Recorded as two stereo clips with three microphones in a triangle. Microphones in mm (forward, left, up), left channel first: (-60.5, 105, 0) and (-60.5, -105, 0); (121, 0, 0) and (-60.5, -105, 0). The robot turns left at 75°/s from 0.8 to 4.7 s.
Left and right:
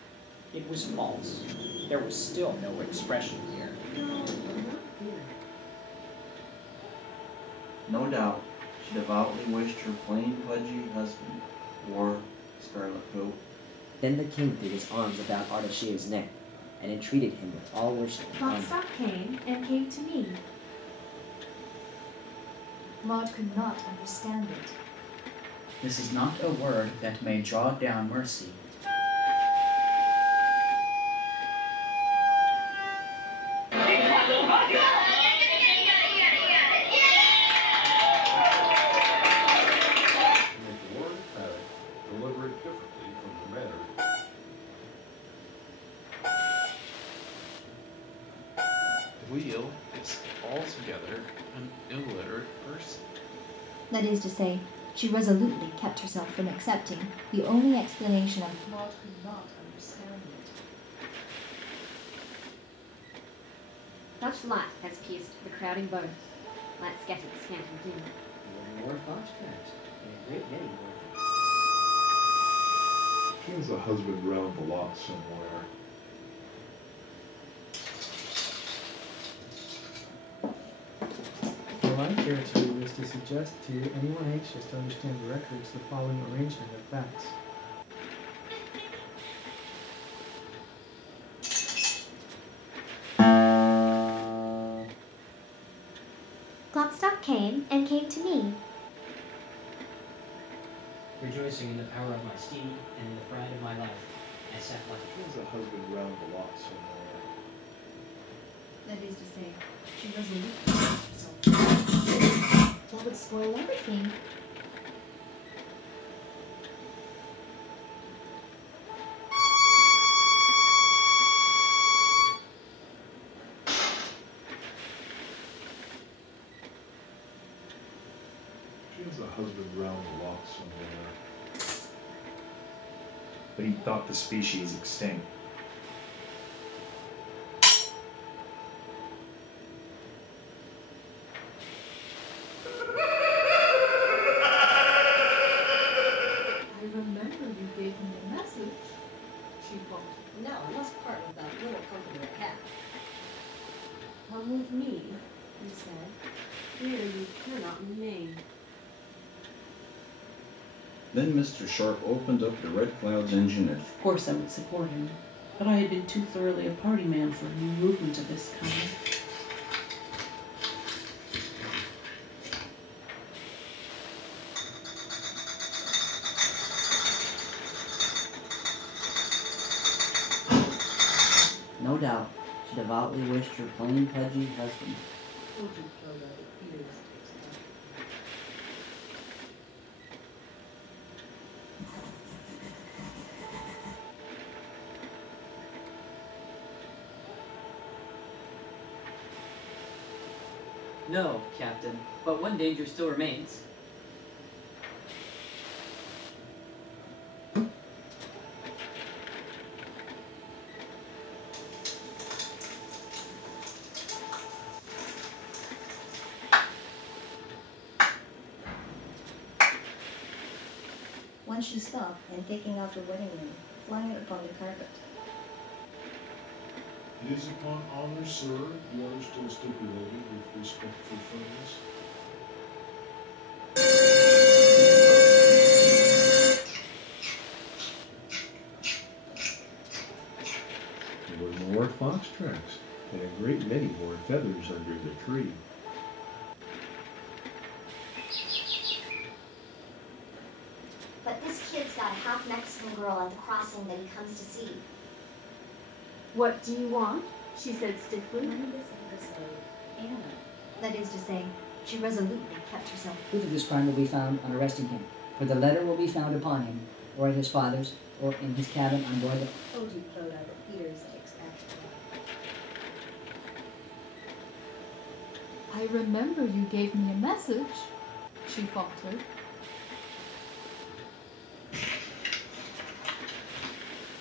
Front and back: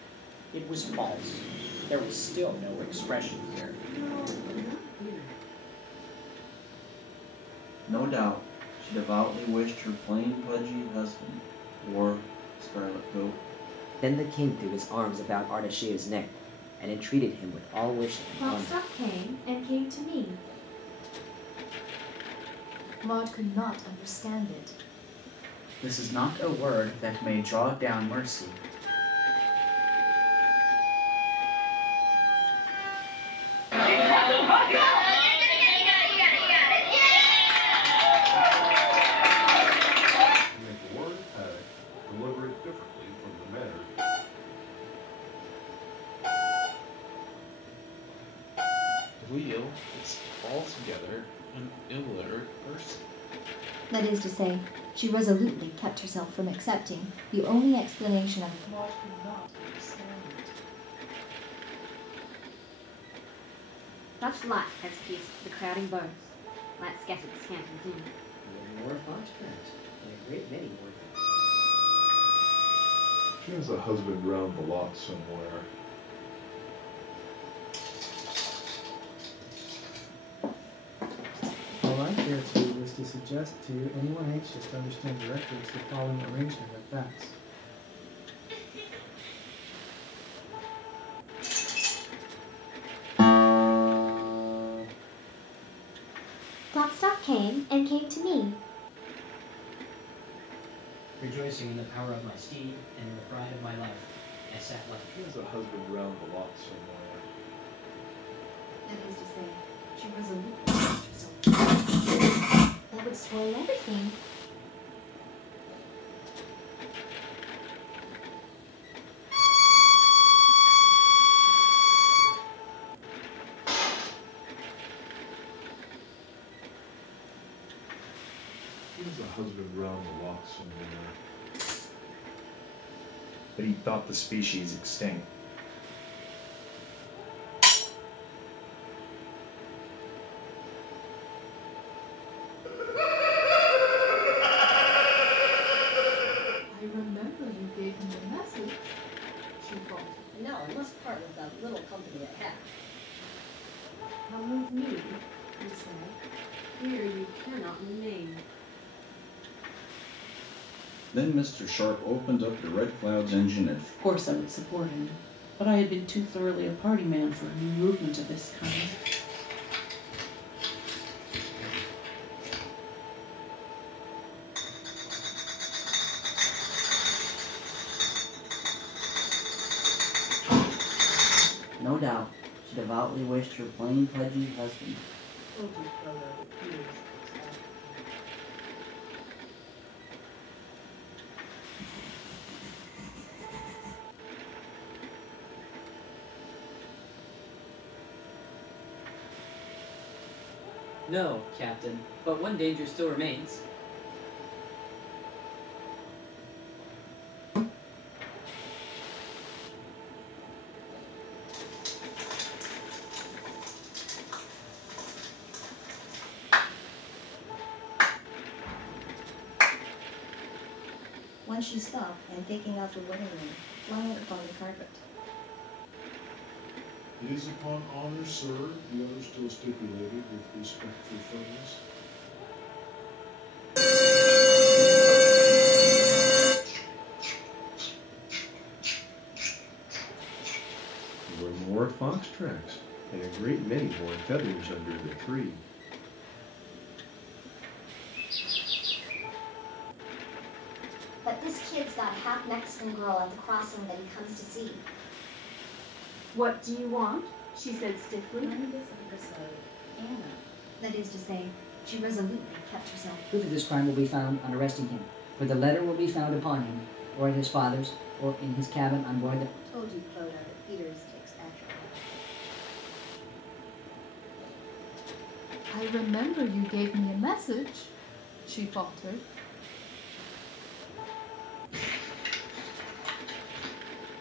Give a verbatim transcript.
It was false. There was still no expression here. No doubt, she devoutly wished her plain pudgy husband wore a scarlet coat. Then the king threw his arms about Ardashir's neck and entreated him with all worship and honor. Hogstock came and came to me. Maud could not understand it. This is not a word that may draw down mercy. Make one attack, deliver it differently from the manner. Wheel is altogether an illiterate person. That is to say, she resolutely kept herself from accepting the only explanation of Maud could not understand it. Such light has pierced the crowding bones, light scattered scant and dim. One more thought, Grant, and a great many more things. She has a husband round the lot somewhere. All I care to do is to suggest to anyone anxious to understand the records the following arrangement of facts. Klopstock came and came to me. Rejoicing in the power of my steed and in the pride of my life, I sat like... She has a husband round the lot somewhere. That is to say, she resolutely kept herself. That would spoil everything. She has a husband round the lot somewhere. But he thought the species extinct. I remember you gave me a message, Chief Walter. Now I must part with that little company I have. Come with me, he said. Here you cannot remain. Then Mister Sharp opened up the Red Cloud's engine and... Of course I would support him, but I had been too thoroughly a party man for a new movement of this kind. No doubt, she devoutly wished her plain pudgy husband. The cultured comrade appears to attack her. No, Captain, but one danger still remains. Once she stopped and taking out her wedding ring, flying it upon the carpet. It is upon honor, sir, the other still stipulated with respectful firmness. There were more fox tracks, and a great many more feathers under the tree. But this kid's got a half Mexican girl at the crossing that he comes to see. What do you want? She said stiffly. During this episode, Anna, that is to say, she resolutely kept herself. Proof of this crime will be found on arresting him, for the letter will be found upon him, or at his father's, or in his cabin on board the... Told you, Clodagh, that Peters takes atropine. I remember you gave me a message, she faltered.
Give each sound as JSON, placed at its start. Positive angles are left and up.
{"t": 0.5, "sound": "a man speaking", "azimuth_deg": -35, "distance_m": 0.6}
{"t": 3.9, "sound": "a woman speaking", "azimuth_deg": 85, "distance_m": 1.1}
{"t": 7.9, "sound": "a man speaking", "azimuth_deg": -5, "distance_m": 0.8}
{"t": 14.0, "sound": "a man speaking", "azimuth_deg": -75, "distance_m": 0.5}
{"t": 18.4, "sound": "a woman speaking", "azimuth_deg": 160, "distance_m": 1.0}
{"t": 23.0, "sound": "a woman speaking", "azimuth_deg": -30, "distance_m": 0.7}
{"t": 25.8, "sound": "a man speaking", "azimuth_deg": 100, "distance_m": 0.9}
{"t": 28.8, "sound": "a flute", "azimuth_deg": 15, "distance_m": 1.1}
{"t": 33.7, "sound": "a shout", "azimuth_deg": -90, "distance_m": 1.0}
{"t": 40.5, "sound": "a man speaking", "azimuth_deg": -160, "distance_m": 1.7}
{"t": 44.0, "sound": "a doorbell", "azimuth_deg": 165, "distance_m": 1.8}
{"t": 49.2, "sound": "a man speaking", "azimuth_deg": -5, "distance_m": 0.6}
{"t": 53.9, "sound": "a woman speaking", "azimuth_deg": -115, "distance_m": 0.5}
{"t": 58.6, "sound": "a woman speaking", "azimuth_deg": 50, "distance_m": 1.3}
{"t": 64.2, "sound": "a woman speaking", "azimuth_deg": -85, "distance_m": 0.5}
{"t": 68.4, "sound": "a man speaking", "azimuth_deg": 55, "distance_m": 0.9}
{"t": 71.1, "sound": "a violin", "azimuth_deg": 140, "distance_m": 2.5}
{"t": 73.4, "sound": "a man speaking", "azimuth_deg": -100, "distance_m": 0.7}
{"t": 77.7, "sound": "keys jangling", "azimuth_deg": 170, "distance_m": 2.5}
{"t": 80.4, "sound": "running footsteps", "azimuth_deg": 105, "distance_m": 0.7}
{"t": 81.8, "sound": "a man speaking", "azimuth_deg": 170, "distance_m": 0.6}
{"t": 88.5, "sound": "a giggle", "azimuth_deg": -170, "distance_m": 1.7}
{"t": 91.4, "sound": "a clink", "azimuth_deg": 160, "distance_m": 1.5}
{"t": 93.2, "sound": "a guitar", "azimuth_deg": 160, "distance_m": 0.8}
{"t": 96.7, "sound": "a woman speaking", "azimuth_deg": -10, "distance_m": 0.5}
{"t": 101.2, "sound": "a man speaking", "azimuth_deg": -135, "distance_m": 1.6}
{"t": 105.1, "sound": "a man speaking", "azimuth_deg": -110, "distance_m": 0.7}
{"t": 108.8, "sound": "a woman speaking", "azimuth_deg": 115, "distance_m": 2.0}
{"t": 110.7, "sound": "writing", "azimuth_deg": 120, "distance_m": 0.6}
{"t": 112.9, "sound": "a woman speaking", "azimuth_deg": 120, "distance_m": 0.7}
{"t": 119.3, "sound": "a violin", "azimuth_deg": -160, "distance_m": 1.3}
{"t": 123.7, "sound": "a gunshot", "azimuth_deg": 130, "distance_m": 2.0}
{"t": 128.9, "sound": "a man speaking", "azimuth_deg": -145, "distance_m": 1.3}
{"t": 131.5, "sound": "a dropped coin", "azimuth_deg": 165, "distance_m": 2.0}
{"t": 133.6, "sound": "a man speaking", "azimuth_deg": -30, "distance_m": 0.7}
{"t": 137.6, "sound": "breaking glass", "azimuth_deg": 150, "distance_m": 1.6}
{"t": 142.7, "sound": "laughter", "azimuth_deg": -20, "distance_m": 0.8}
{"t": 146.7, "sound": "a woman speaking", "azimuth_deg": -90, "distance_m": 1.3}
{"t": 150.3, "sound": "a man speaking", "azimuth_deg": 155, "distance_m": 1.8}
{"t": 154.3, "sound": "a woman speaking", "azimuth_deg": -140, "distance_m": 1.1}
{"t": 161.1, "sound": "a man speaking", "azimuth_deg": 75, "distance_m": 0.6}
{"t": 164.0, "sound": "a woman speaking", "azimuth_deg": 85, "distance_m": 1.0}
{"t": 168.6, "sound": "crumpling", "azimuth_deg": 80, "distance_m": 0.9}
{"t": 174.6, "sound": "a rattle", "azimuth_deg": 165, "distance_m": 2.5}
{"t": 180.5, "sound": "a thud", "azimuth_deg": -100, "distance_m": 1.2}
{"t": 181.8, "sound": "a man speaking", "azimuth_deg": 150, "distance_m": 0.6}
{"t": 185.3, "sound": "a woman speaking", "azimuth_deg": 130, "distance_m": 2.5}
{"t": 191.8, "sound": "writing", "azimuth_deg": 175, "distance_m": 2.5}
{"t": 201.1, "sound": "a man speaking", "azimuth_deg": 170, "distance_m": 2.5}
{"t": 207.6, "sound": "a thud", "azimuth_deg": -85, "distance_m": 0.8}
{"t": 211.5, "sound": "frying", "azimuth_deg": 125, "distance_m": 2.5}
{"t": 216.5, "sound": "a clap", "azimuth_deg": 145, "distance_m": 1.9}
{"t": 218.7, "sound": "an explosion", "azimuth_deg": 130, "distance_m": 1.9}
{"t": 221.5, "sound": "a woman speaking", "azimuth_deg": 60, "distance_m": 0.9}
{"t": 227.2, "sound": "a man speaking", "azimuth_deg": 140, "distance_m": 2.5}
{"t": 233.8, "sound": "an alarm", "azimuth_deg": -75, "distance_m": 0.6}
{"t": 236.7, "sound": "chewing", "azimuth_deg": -175, "distance_m": 2.0}
{"t": 241.3, "sound": "a man speaking", "azimuth_deg": 120, "distance_m": 0.6}
{"t": 248.1, "sound": "a bird", "azimuth_deg": 120, "distance_m": 2.5}
{"t": 251.2, "sound": "a woman speaking", "azimuth_deg": 145, "distance_m": 2.5}
{"t": 256.3, "sound": "a woman speaking", "azimuth_deg": 160, "distance_m": 1.5}
{"t": 258.4, "sound": "a woman speaking", "azimuth_deg": -90, "distance_m": 1.0}
{"t": 260.8, "sound": "a woman speaking", "azimuth_deg": 180, "distance_m": 1.6}
{"t": 263.3, "sound": "a man speaking", "azimuth_deg": -120, "distance_m": 0.7}
{"t": 269.6, "sound": "a woman speaking", "azimuth_deg": 115, "distance_m": 1.9}
{"t": 275.7, "sound": "a woman speaking", "azimuth_deg": 70, "distance_m": 0.5}
{"t": 281.7, "sound": "crumpling", "azimuth_deg": 145, "distance_m": 0.6}